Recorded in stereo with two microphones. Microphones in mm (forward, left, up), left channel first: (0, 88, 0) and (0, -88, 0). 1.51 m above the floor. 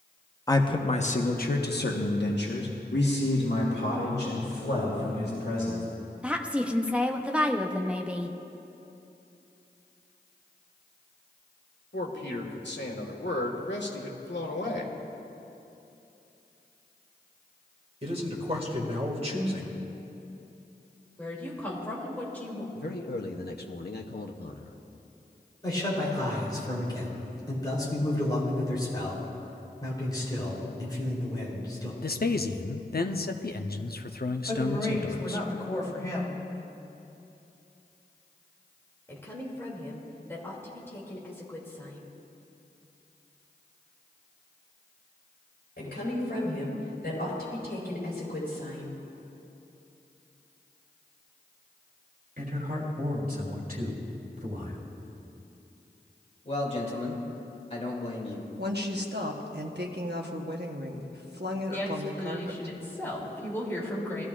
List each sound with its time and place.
0.5 s a man speaking: 20° left (ahead or behind), 1.0 m; by 5.8 s 65° left (ahead or behind), 3.5 m
6.2 s a woman speaking: 5° right (ahead or behind), 0.7 m
11.9 s a man speaking: 85° left, 1.6 m
18.0 s a man speaking: 35° right (ahead or behind), 2.0 m
21.2 s a woman speaking: 10° left (ahead or behind), 2.5 m
22.8 s a man speaking: 65° left (ahead or behind), 0.8 m
25.6 s a man speaking: 25° left (ahead or behind), 3.5 m
32.0 s a man speaking: 60° left (ahead or behind), 0.7 m
34.5 s a woman speaking: 20° left (ahead or behind), 3.5 m
39.1 s a woman speaking: 15° left (ahead or behind), 2.5 m
45.8 s a woman speaking: 65° left (ahead or behind), 5 m
52.4 s a man speaking: 55° right (ahead or behind), 3.5 m
56.5 s a man speaking: 35° left (ahead or behind), 2.5 m
58.6 s a woman speaking: 70° right (ahead or behind), 1.2 m
61.7 s a woman speaking: 15° left (ahead or behind), 3 m